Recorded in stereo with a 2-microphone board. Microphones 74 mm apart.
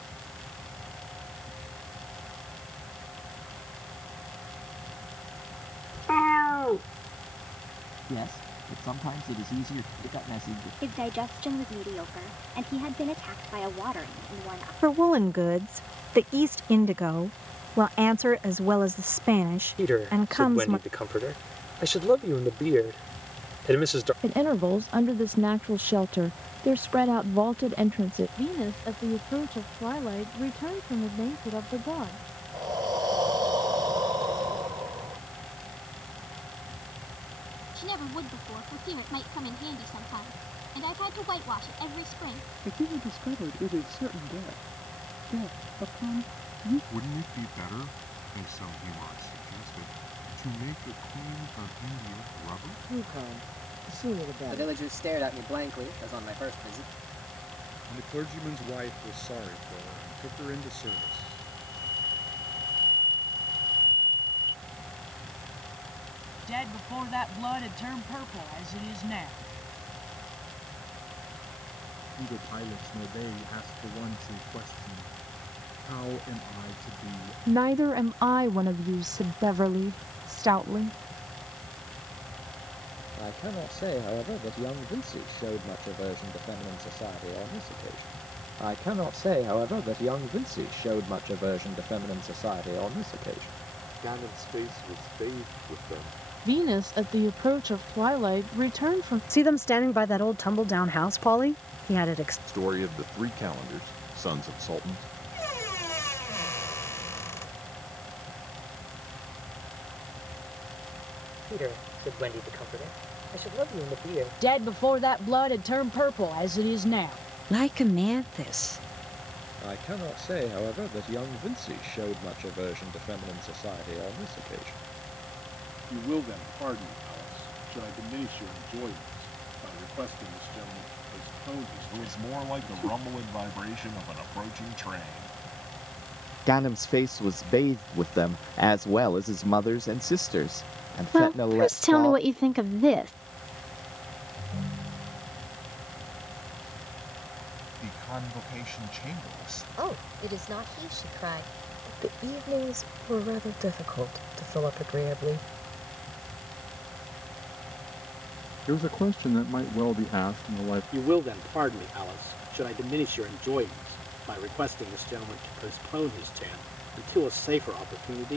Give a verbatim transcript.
Yes, but sometimes it is easier to get that message. His digestion was mediocre, and he had been attacked by a watering in one eye. For woolen goods, the East Indigo will answer as well as the Spanish. Peter, and comes said Wendy the comforter, I should love you in the beard. And Missus Dar- At intervals, under this natural shelter, there spread out vaulted entrances. Venus, at the approach of twilight, returned from the banquet of the gods. She never would before, for fear it might come in handy sometime, and I've had to whitewash it every spring. If you had discovered it is certain death, death upon you. Wouldn't it be better, as some humorists suggested, to make the Queen of India rubber? You come. The sooner the better. The villagers stared at me blankly, as on my first visit. And the clergyman's wife was sorry for her and took her into service. Dead before that blood had turned purple, as it is now. Neither pilots nor they asked for one true question. How am I to be? Neither am I one of you, said Beverly, stoutly. I cannot say, however, that young Vincy showed much aversion to feminine society on this occasion. I cannot say, however, that young Vincy showed much aversion to feminine society on this occasion. Ganon's face was bathed with them. Venus, at the approach of twilight, returned from... See them standing by that old tumble-down house, Polly? He had it ex- Story of the three calendars, sons of sultans. Peter, said Wendy the comforter, I should love you in the beard. Dead before that blood had turned purple, as it is now. Lycomanthus. I cannot say, however, that young Vincy showed much aversion to feminine society on this occasion. You will then pardon me, Alice, should I diminish your enjoyment by requesting this gentleman to postpone his... It was more like the rumble and vibration of an approaching train. Ganem's face was bathed with them, as well as his mother's and sisters. And well, Fetna first tell me what you think of this. The convocation chambers. Oh, it is not he, she cried. But the evenings were rather difficult to fill up agreeably. There was a question that might well be asked in the life... You will then pardon me, Alice, should I diminish your enjoyment by requesting this gentleman to postpone his chant until a safer opportunity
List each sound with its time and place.
5.9 s a cat meowing: 20° left (ahead or behind)
8.1 s a man speaking: 75° left (ahead or behind)
10.8 s a woman speaking: 15° right (ahead or behind)
14.8 s a woman speaking: 30° right (ahead or behind)
19.8 s a man speaking: centre (ahead or behind)
24.2 s a woman speaking: 25° right (ahead or behind)
28.4 s a woman speaking: 25° left (ahead or behind)
32.5 s breathing: 80° right
37.8 s a woman speaking: 90° left
42.6 s a woman speaking: 5° right (ahead or behind)
46.9 s a man speaking: 45° left (ahead or behind)
52.9 s a man speaking: 60° right (ahead or behind)
54.5 s a man speaking: 45° right (ahead or behind)
57.9 s a man speaking: 10° left (ahead or behind)
60.9 s an explosion: 50° right (ahead or behind)
66.5 s a woman speaking: 5° left (ahead or behind)
72.2 s a man speaking: 65° left (ahead or behind)
77.5 s a woman speaking: 55° right (ahead or behind)
83.2 s a man speaking: 65° left (ahead or behind)
88.6 s a man speaking: 50° right (ahead or behind)
94.0 s a man speaking: 65° right (ahead or behind)
96.5 s a woman speaking: 65° right (ahead or behind)
99.3 s a woman speaking: 40° left (ahead or behind)
102.5 s a man speaking: 45° right (ahead or behind)
105.3 s a squeak: 40° left (ahead or behind)
111.5 s a man speaking: 25° right (ahead or behind)
114.4 s a woman speaking: 65° left (ahead or behind)
117.5 s a woman speaking: 5° left (ahead or behind)
119.6 s a man speaking: 5° right (ahead or behind)
125.9 s a man speaking: 25° right (ahead or behind)
131.9 s a man speaking: 5° right (ahead or behind)
136.5 s a man speaking: 55° left (ahead or behind)
141.1 s a woman speaking: 5° right (ahead or behind)
144.4 s a ringtone: 55° right (ahead or behind)
147.8 s a man speaking: 10° left (ahead or behind)
149.8 s a woman speaking: 60° right (ahead or behind)
151.9 s a woman speaking: 40° right (ahead or behind)
158.7 s a man speaking: 75° left (ahead or behind)
160.9 s a man speaking: 30° right (ahead or behind)